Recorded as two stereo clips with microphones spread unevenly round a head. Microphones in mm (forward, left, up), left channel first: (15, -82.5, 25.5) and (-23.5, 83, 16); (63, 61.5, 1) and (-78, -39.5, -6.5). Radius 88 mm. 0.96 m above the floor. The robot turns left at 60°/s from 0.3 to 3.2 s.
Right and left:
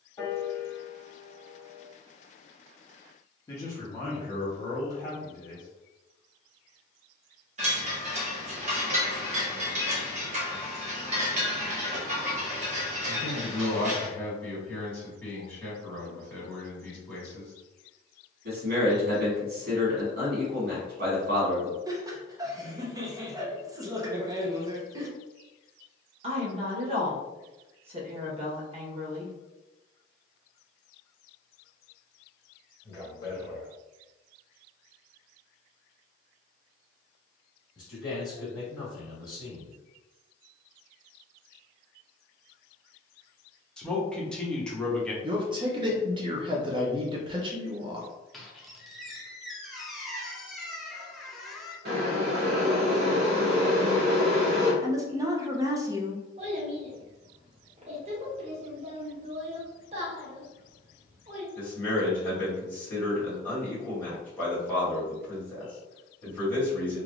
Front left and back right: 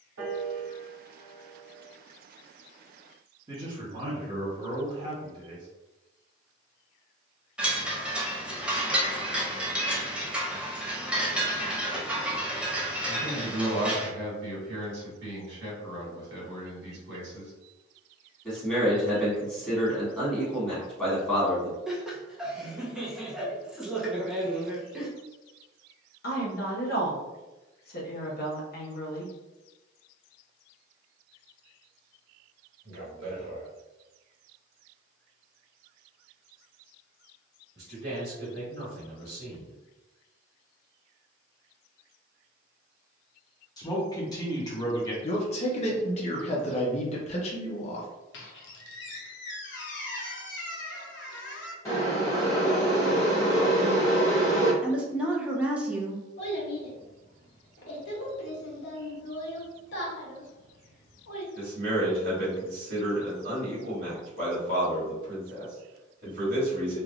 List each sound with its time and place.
0.2 s a piano: 140° right, 1.4 m; by 1.8 s 125° left, 1.4 m
3.5 s a man speaking: 130° right, 0.9 m
7.6 s a chime: 130° left, 0.9 m
13.1 s a man speaking: 155° right, 1.7 m
18.4 s a man speaking: 120° left, 1.7 m
21.9 s laughter: 140° left, 0.7 m
26.2 s a woman speaking: 55° left, 1.0 m
32.8 s a man speaking: 150° right, 1.7 m
37.8 s a man speaking: 145° right, 1.6 m
43.8 s a man speaking: 5° left, 0.8 m
45.2 s a man speaking: 65° left, 0.6 m
48.3 s a squeak: 15° left, 0.6 m
51.9 s boiling: 110° left, 1.6 m
54.8 s a woman speaking: 145° left, 0.6 m
56.4 s a child speaking: 50° left, 1.1 m
61.5 s a man speaking: 155° right, 1.7 m